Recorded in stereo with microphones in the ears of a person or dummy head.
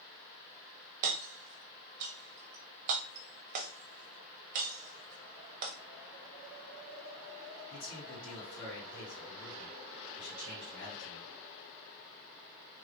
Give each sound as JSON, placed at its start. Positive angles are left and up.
{"t": 1.0, "sound": "hammering", "side_deg": -45, "distance_m": 0.8}
{"t": 7.7, "sound": "a man speaking", "side_deg": 80, "distance_m": 3.0}